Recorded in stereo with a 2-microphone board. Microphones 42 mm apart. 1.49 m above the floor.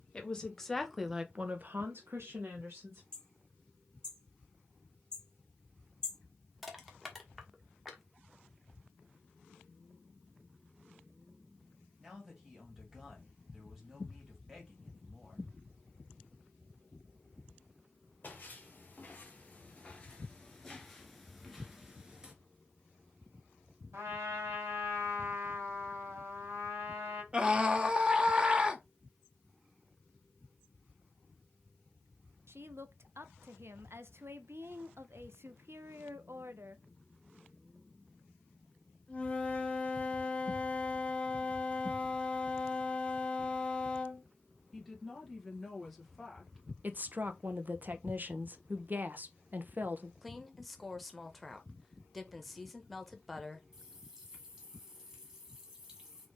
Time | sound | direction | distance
0.1 | a woman speaking | 20° left (ahead or behind) | 1.1 m
3.1 | hammering | 15° left (ahead or behind) | 1.3 m
6.6 | crushing | 5° right (ahead or behind) | 1.2 m
12.0 | a man speaking | 15° right (ahead or behind) | 2 m
18.2 | footsteps | 40° left (ahead or behind) | 2 m
23.9 | a trumpet | 75° right (ahead or behind) | 2.5 m
27.3 | a scream | 25° right (ahead or behind) | 0.8 m
32.5 | a woman speaking | 65° right (ahead or behind) | 0.5 m
39.1 | a flute | 25° left (ahead or behind) | 0.9 m
44.7 | a woman speaking | centre (ahead or behind) | 1.5 m
46.8 | a woman speaking | 40° right (ahead or behind) | 0.6 m
50.2 | a woman speaking | centre (ahead or behind) | 0.9 m
53.7 | a running tap | 15° right (ahead or behind) | 1.8 m